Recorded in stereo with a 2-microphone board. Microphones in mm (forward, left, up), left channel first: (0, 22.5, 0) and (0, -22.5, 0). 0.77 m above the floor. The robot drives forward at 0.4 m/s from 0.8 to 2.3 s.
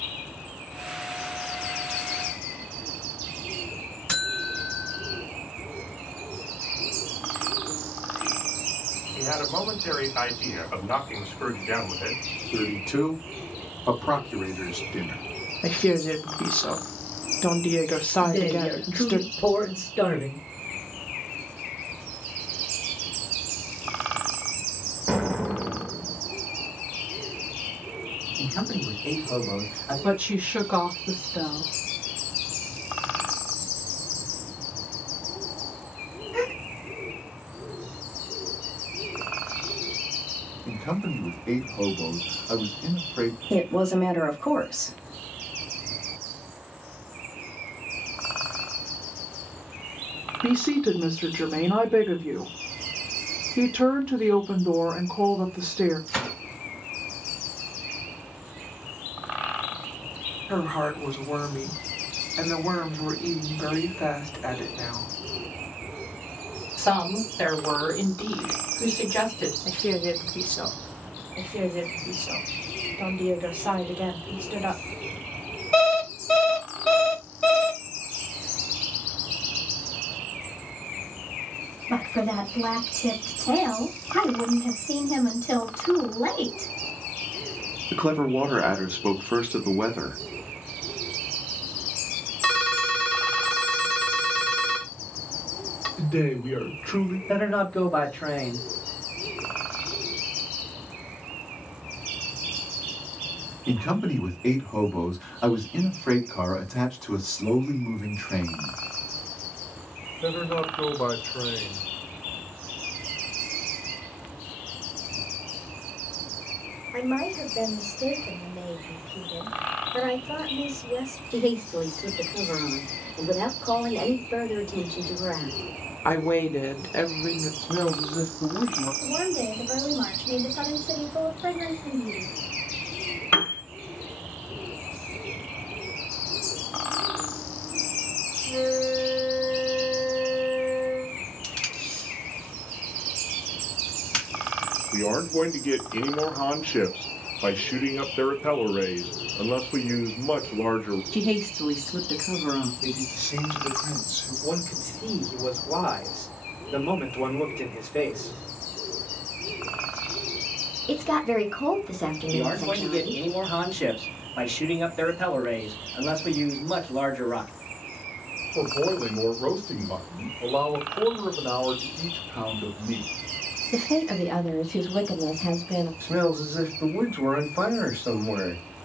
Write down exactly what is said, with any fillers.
He had a momentary idea of knocking Scrooge down with it. thirty-two. A procurator's dinner. I feared it would be so. Don Diego sighed then again. You're truly stood... poor and starving. In company with eight hobos, I... But she shook off the spell. In company with eight hobos, I was unafraid. It was a matter of course. Be seated, Mister Germain, I beg of you. He turned to the open door and called up the stair. Her heart was wormy, and the worms were eating very fast at it now. Some there were indeed who suggested. I feared it would be so. I feared it would be so. Don Diego sighed again and stood up. But for that black-tipped tail, I wouldn't have seen him until too late. The clever water adder spoke first of the weather. Today we are truly... Better not go by train. In company with eight hobos, I was in a freight car attached to a slowly moving train. Better not go by train. I might have been mistaken, the maid repeated, but I thought Miss West... She hastily slipped a cover on, and without calling any further attention to her act. I waited. Everything that smells as if the woods were... The warm days of early March made the southern city full of fragrance and beauty. We aren't going to get any more Han ships by shooting up their repeller rays unless we use much larger... She hastily slipped a cover on. They did the same to the prince. One could see he was wise the moment one looked in his face. It's got very cold this afternoon. We aren't going to get any more Han ships by shooting up their repeller rays unless we use much larger rockets. For boiling or roasting mutton, allow a quarter of an hour to each pound of meat. The fate of the others whose wickedness has been... Smells as if the woods were on fire somewhere.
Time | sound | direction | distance
4.1 | a buzzer | 20° left (ahead or behind) | 2.0 m
9.2 | a man speaking | 30° left (ahead or behind) | 1.9 m
12.5 | a man speaking | 10° left (ahead or behind) | 1.3 m
15.6 | a woman speaking | 25° left (ahead or behind) | 0.7 m
18.2 | a man speaking | 45° left (ahead or behind) | 0.9 m
25.1 | an explosion | 15° right (ahead or behind) | 0.7 m
28.4 | a man speaking | 30° left (ahead or behind) | 2.0 m
30.0 | a woman speaking | 30° right (ahead or behind) | 0.9 m
36.3 | a gasp | 15° left (ahead or behind) | 1.6 m
40.6 | a man speaking | 10° left (ahead or behind) | 1.2 m
43.5 | a woman speaking | 10° left (ahead or behind) | 1.1 m
50.4 | a woman speaking | 25° right (ahead or behind) | 0.6 m
56.1 | a gunshot | 10° left (ahead or behind) | 1.6 m
60.5 | a woman speaking | 15° left (ahead or behind) | 1.7 m
66.8 | a woman speaking | 45° left (ahead or behind) | 1.8 m
69.7 | a woman speaking | 25° left (ahead or behind) | 0.7 m
71.3 | a woman speaking | 30° right (ahead or behind) | 1.2 m
75.7 | an alarm clock | 15° left (ahead or behind) | 1.2 m
81.9 | a woman speaking | 55° left (ahead or behind) | 1.9 m
87.9 | a man speaking | 30° right (ahead or behind) | 0.7 m
92.4 | a ringtone | 15° left (ahead or behind) | 0.9 m
96.0 | a man speaking | 30° left (ahead or behind) | 1.6 m
97.3 | a man speaking | 20° left (ahead or behind) | 1.1 m
103.7 | a man speaking | 10° left (ahead or behind) | 1.3 m
110.2 | a man speaking | 45° left (ahead or behind) | 0.7 m
116.9 | a woman speaking | 10° left (ahead or behind) | 1.9 m
121.3 | a woman speaking | 20° left (ahead or behind) | 1.8 m
126.0 | a woman speaking | 45° left (ahead or behind) | 0.5 m
127.6 | a man speaking | 60° left (ahead or behind) | 1.0 m
129.0 | a woman speaking | 35° right (ahead or behind) | 0.8 m
133.3 | a piano | 40° left (ahead or behind) | 1.0 m
138.4 | a flute | 40° left (ahead or behind) | 1.7 m
141.4 | tape being pulled | 15° left (ahead or behind) | 1.0 m
144.9 | a man speaking | 25° left (ahead or behind) | 0.5 m
151.1 | a woman speaking | 10° left (ahead or behind) | 0.8 m
152.8 | a man speaking | 45° left (ahead or behind) | 1.7 m
154.4 | a man speaking | 25° left (ahead or behind) | 1.7 m
160.9 | a woman speaking | 10° left (ahead or behind) | 1.0 m
162.3 | a man speaking | 15° left (ahead or behind) | 2 m
168.6 | a man speaking | 20° right (ahead or behind) | 0.8 m
173.7 | a woman speaking | 5° right (ahead or behind) | 0.7 m
176.0 | a man speaking | 50° right (ahead or behind) | 1.2 m